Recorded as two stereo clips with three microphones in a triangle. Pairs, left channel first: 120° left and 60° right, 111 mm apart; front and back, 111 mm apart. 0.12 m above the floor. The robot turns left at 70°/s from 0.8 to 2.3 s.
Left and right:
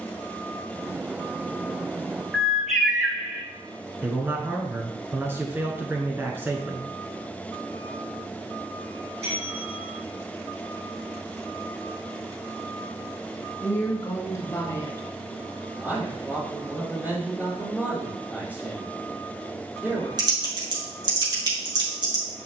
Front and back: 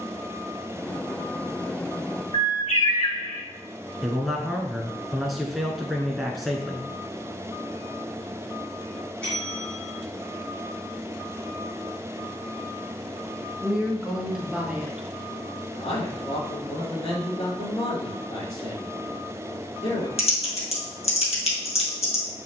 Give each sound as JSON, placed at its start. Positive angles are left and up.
{"t": 2.3, "sound": "a bird", "azimuth_deg": 30, "distance_m": 1.0}
{"t": 4.0, "sound": "a man speaking", "azimuth_deg": -90, "distance_m": 1.1}
{"t": 9.2, "sound": "a bell", "azimuth_deg": -80, "distance_m": 4.0}
{"t": 13.6, "sound": "a woman speaking", "azimuth_deg": 110, "distance_m": 1.2}
{"t": 15.8, "sound": "a man speaking", "azimuth_deg": 15, "distance_m": 3.5}
{"t": 20.2, "sound": "typing on a keyboard", "azimuth_deg": -10, "distance_m": 2.5}